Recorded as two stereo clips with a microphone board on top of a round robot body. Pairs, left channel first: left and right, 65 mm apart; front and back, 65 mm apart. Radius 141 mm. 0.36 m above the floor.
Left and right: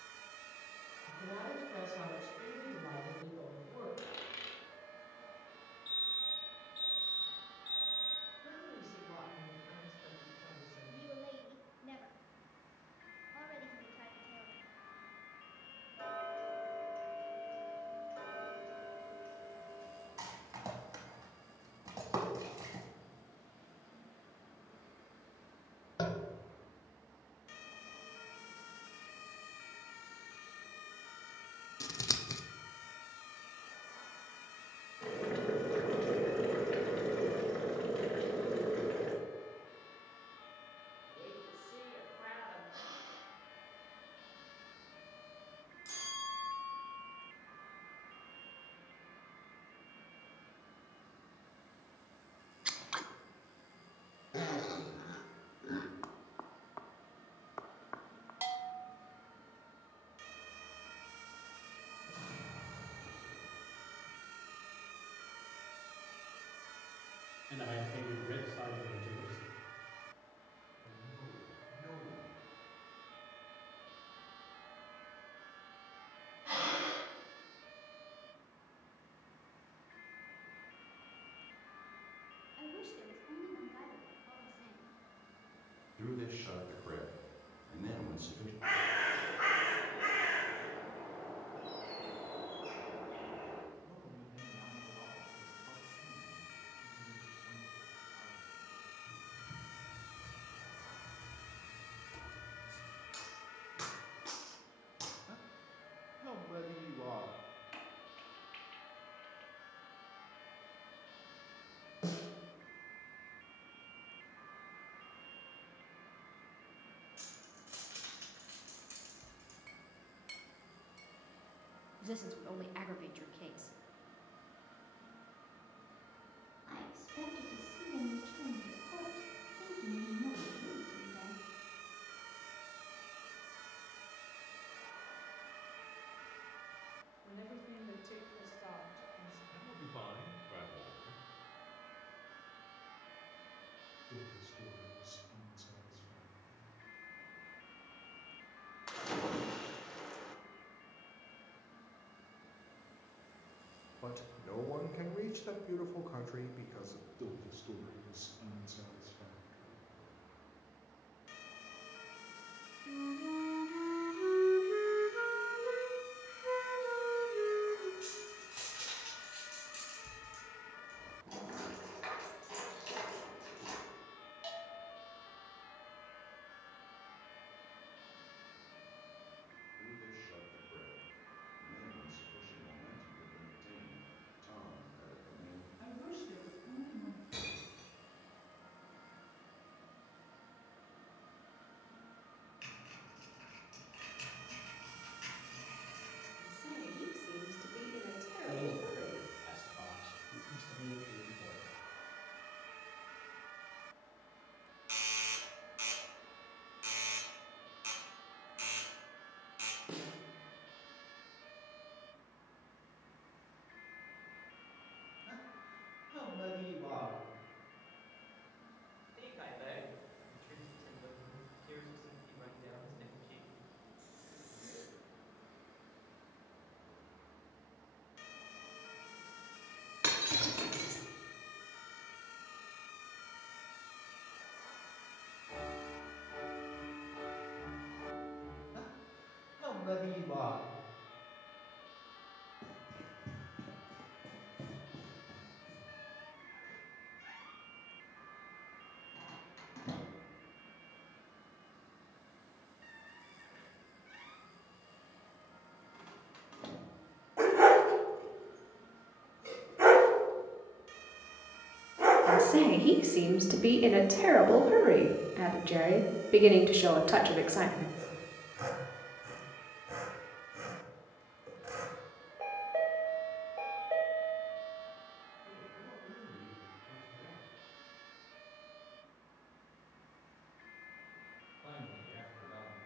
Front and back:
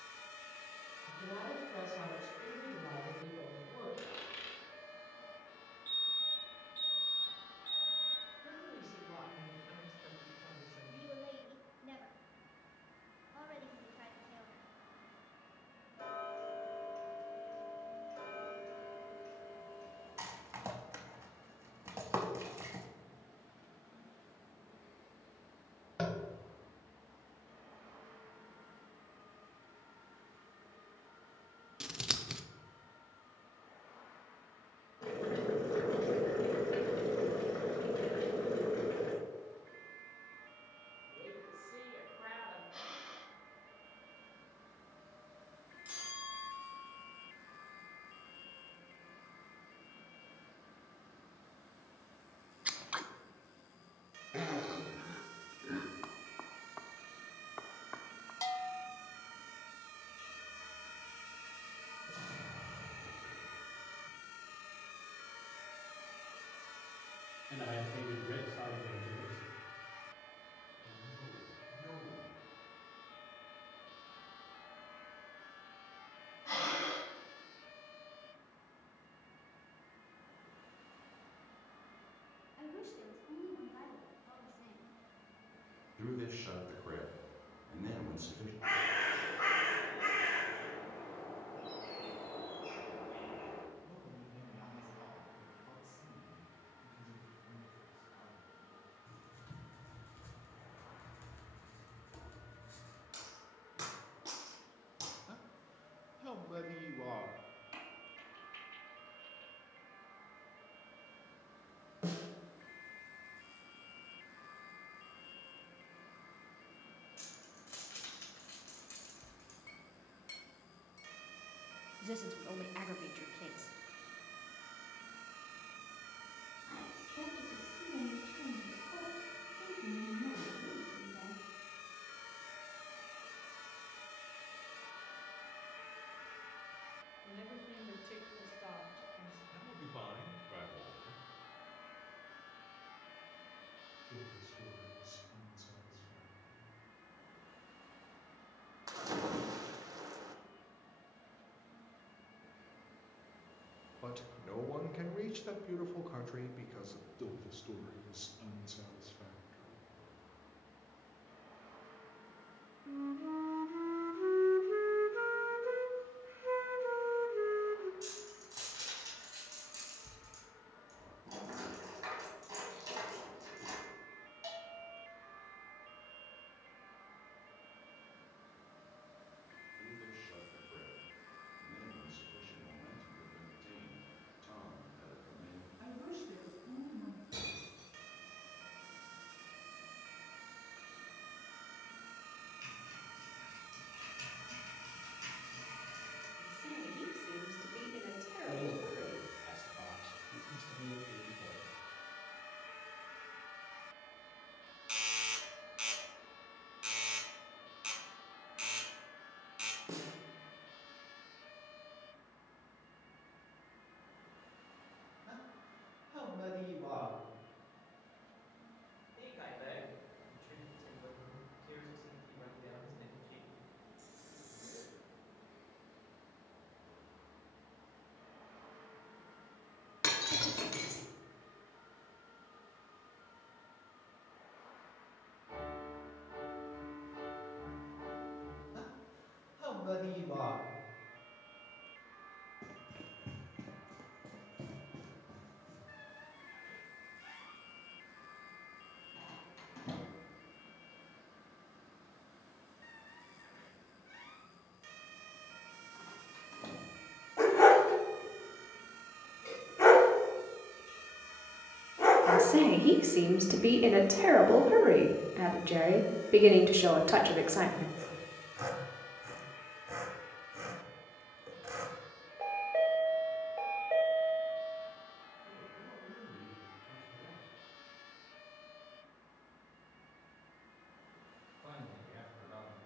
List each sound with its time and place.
1.1 s a woman speaking: 35° right, 2.5 m
4.0 s a dropped coin: 45° left, 1.3 m
5.9 s a fire alarm: 45° right, 2.5 m
8.4 s a woman speaking: 95° left, 1.8 m
10.9 s a woman speaking: 135° left, 1.0 m
16.0 s ticking: 20° left, 2.5 m
20.2 s a rattle: 130° right, 0.7 m
26.0 s tapping: 80° left, 0.8 m
31.8 s scissors: 100° left, 0.6 m
35.0 s boiling: 10° left, 2 m
41.1 s a woman speaking: straight behind, 3.5 m
42.7 s breathing: 100° right, 1.0 m
45.9 s a bell: 125° left, 1.7 m
52.6 s scissors: 145° right, 0.6 m
54.3 s a zipper: 105° left, 0.5 m
56.0 s knocking: 75° left, 0.6 m
58.4 s a bell: 35° right, 0.8 m
62.1 s an explosion: 150° left, 0.7 m
67.5 s a man speaking: 10° right, 1.6 m
70.8 s a man speaking: 25° left, 2.5 m
76.5 s breathing: 30° right, 2.5 m
82.6 s a woman speaking: 15° right, 1.9 m
86.0 s a man speaking: 140° right, 1.8 m
88.6 s a bird: 15° left, 3 m
93.8 s a man speaking: 20° right, 2 m
99.1 s writing: 40° right, 2 m
103.1 s a dropped coin: 170° left, 2.5 m
105.3 s a man speaking: 90° right, 0.9 m
107.7 s a crack: straight behind, 1.7 m
112.0 s a snare drum: 125° left, 0.8 m
117.2 s keys jangling: 40° right, 1.7 m
119.7 s a clink: 5° right, 2.5 m
122.0 s a woman speaking: 125° right, 1.0 m
126.7 s a woman speaking: straight ahead, 2.5 m
130.3 s a snare drum: 15° left, 3 m
137.2 s a woman speaking: 110° left, 1.4 m
139.5 s a man speaking: 90° left, 1.4 m
144.1 s a man speaking: straight ahead, 2.5 m
148.9 s a splash: 170° left, 0.7 m
154.0 s a man speaking: 75° left, 1.0 m
157.2 s a man speaking: 70° right, 1.1 m
162.9 s a flute: 155° right, 0.6 m
168.0 s keys jangling: 170° right, 2.5 m
174.4 s a bell: 160° right, 2 m
179.8 s a man speaking: 80° left, 1.8 m
185.8 s a woman speaking: 145° left, 3.5 m
187.3 s breaking glass: straight behind, 3 m
192.6 s typing on a keyboard: 175° right, 3.5 m
196.4 s a woman speaking: 105° left, 1.9 m
198.5 s a man speaking: 50° left, 1.5 m
204.9 s a doorbell: 115° right, 1.8 m
209.9 s a snare drum: 155° right, 1.1 m
215.3 s a man speaking: straight behind, 3.5 m
219.2 s a man speaking: 20° right, 2.5 m
224.0 s a zipper: 165° right, 1.4 m
230.0 s breaking glass: 35° right, 1.6 m
235.5 s a piano: 160° left, 3.5 m
238.7 s a man speaking: 30° left, 2.5 m
242.6 s running footsteps: 90° right, 0.8 m; by 245.8 s 170° left, 1.9 m
245.9 s a squeak: 45° left, 2.0 m
252.8 s a squeak: 20° right, 1.7 m
257.4 s a dog barking: 40° right, 1.3 m
262.3 s a woman speaking: 145° right, 1.3 m
268.0 s sawing: 140° right, 1.0 m
272.4 s a chime: 135° right, 1.3 m
275.4 s a man speaking: 155° left, 3.5 m
281.6 s a man speaking: 160° left, 2.5 m